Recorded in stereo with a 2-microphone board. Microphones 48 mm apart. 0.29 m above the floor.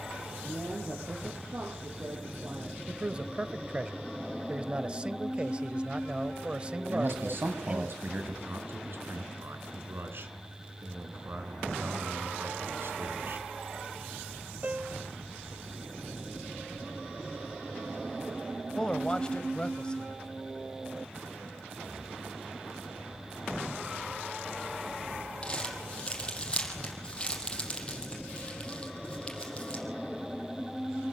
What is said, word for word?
He proves a perfect treasure. There is not a single case he does not know, or a single article. There must be some cause for your department to bring black and blush in the private stage. Fuller watched it breathlessly.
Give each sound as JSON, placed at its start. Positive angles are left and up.
{"t": 0.4, "sound": "a man speaking", "side_deg": -50, "distance_m": 6.0}
{"t": 2.9, "sound": "a man speaking", "side_deg": -20, "distance_m": 0.9}
{"t": 6.9, "sound": "a man speaking", "side_deg": -50, "distance_m": 2.0}
{"t": 8.4, "sound": "a man speaking", "side_deg": -55, "distance_m": 4.0}
{"t": 14.6, "sound": "a piano", "side_deg": -30, "distance_m": 0.9}
{"t": 18.8, "sound": "a man speaking", "side_deg": 20, "distance_m": 1.1}
{"t": 25.4, "sound": "crumpling", "side_deg": 20, "distance_m": 4.5}